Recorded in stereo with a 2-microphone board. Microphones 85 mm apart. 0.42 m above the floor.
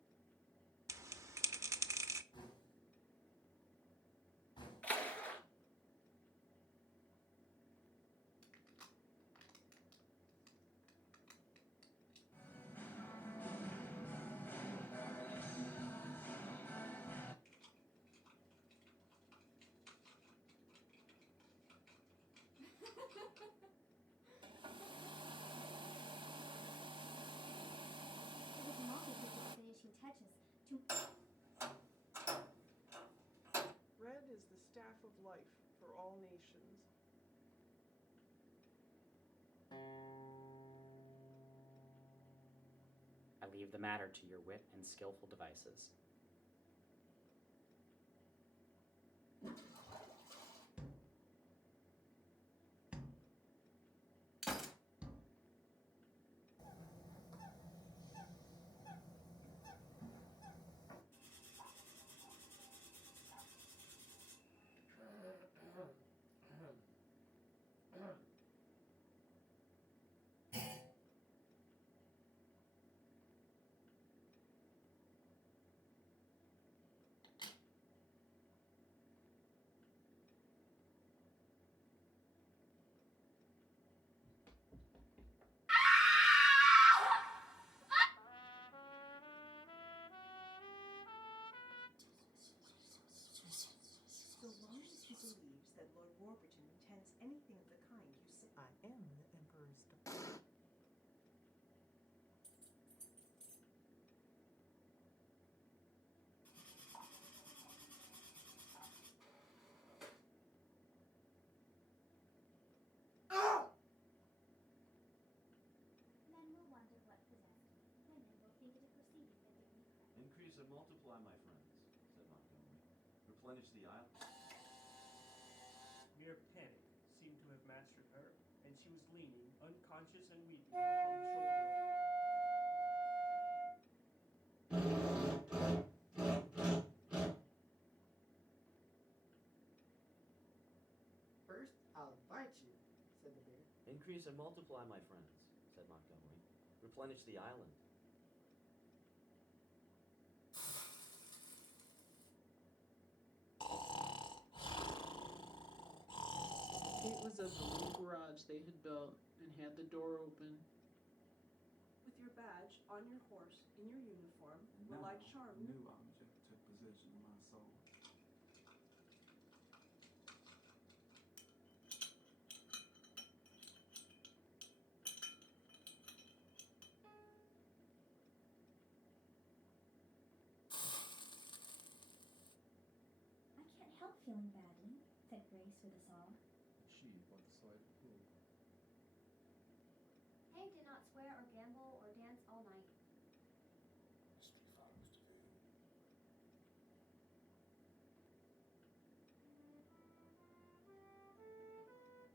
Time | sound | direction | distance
0.9 | a bell | 35° right (ahead or behind) | 0.6 m
2.3 | knocking | 60° left (ahead or behind) | 3 m
4.8 | a splash | 15° left (ahead or behind) | 1.9 m
8.4 | crushing | 15° left (ahead or behind) | 2 m
12.3 | singing | 25° left (ahead or behind) | 1.0 m
17.4 | keys jangling | 5° left (ahead or behind) | 5 m
22.6 | laughter | 5° right (ahead or behind) | 5.5 m
24.4 | a hair dryer | 70° right (ahead or behind) | 0.6 m
28.6 | a woman speaking | 10° left (ahead or behind) | 3.5 m
30.9 | a rattle | 30° right (ahead or behind) | 1.4 m
34.0 | a woman speaking | 5° left (ahead or behind) | 1.4 m
39.7 | a guitar | 55° left (ahead or behind) | 1.3 m
43.4 | a man speaking | 25° right (ahead or behind) | 1.2 m
49.4 | a toilet flushing | 30° left (ahead or behind) | 4.5 m
50.8 | a thud | 10° right (ahead or behind) | 1.4 m
54.4 | a gunshot | 5° right (ahead or behind) | 1.8 m
56.6 | a bird | 50° left (ahead or behind) | 2.5 m
61.1 | cutlery clinking | 25° left (ahead or behind) | 5 m
65.0 | a cough | 25° right (ahead or behind) | 5 m
70.5 | a clunk | 25° right (ahead or behind) | 5 m
77.2 | a crack | 65° left (ahead or behind) | 2.5 m
84.2 | running footsteps | 30° left (ahead or behind) | 2.5 m
85.7 | a scream | 5° right (ahead or behind) | 1.2 m
88.2 | a trumpet | 75° left (ahead or behind) | 0.5 m
92.0 | whispering | 50° right (ahead or behind) | 1.3 m
94.3 | a woman speaking | 10° left (ahead or behind) | 7 m
98.6 | a woman speaking | 25° left (ahead or behind) | 1.0 m
100.1 | an explosion | 40° left (ahead or behind) | 0.6 m
102.4 | keys jangling | 10° left (ahead or behind) | 6.5 m
106.5 | cutlery clinking | 20° left (ahead or behind) | 2.5 m
109.2 | a sliding door | 5° right (ahead or behind) | 3 m
113.3 | a shout | 15° right (ahead or behind) | 4 m
116.3 | a woman speaking | 10° left (ahead or behind) | 3.5 m
120.2 | a man speaking | 20° right (ahead or behind) | 5 m
124.1 | a camera shutter | 5° left (ahead or behind) | 6.5 m
126.1 | a man speaking | 35° left (ahead or behind) | 2 m
130.7 | a flute | 20° right (ahead or behind) | 1.9 m
134.7 | a drill | 10° right (ahead or behind) | 4.5 m
141.5 | a man speaking | centre (ahead or behind) | 4 m
143.9 | a man speaking | 25° right (ahead or behind) | 1.5 m
150.5 | a hiss | 50° left (ahead or behind) | 4 m
153.6 | snoring | 80° left | 0.9 m
157.0 | a woman speaking | 10° right (ahead or behind) | 1.5 m
162.0 | a woman speaking | 10° right (ahead or behind) | 5.5 m
164.7 | a man speaking | 30° left (ahead or behind) | 3.5 m
167.9 | keys jangling | 55° left (ahead or behind) | 4 m
171.4 | a rattle | 15° left (ahead or behind) | 1.7 m
177.0 | a piano | 15° right (ahead or behind) | 2.5 m
180.7 | a hiss | 70° left (ahead or behind) | 0.6 m
183.6 | a woman speaking | 15° left (ahead or behind) | 2.5 m
186.8 | a man speaking | 40° right (ahead or behind) | 2.5 m
190.5 | a woman speaking | 20° right (ahead or behind) | 5 m
194.4 | whispering | 65° left (ahead or behind) | 2.5 m
199.4 | a flute | 25° right (ahead or behind) | 4 m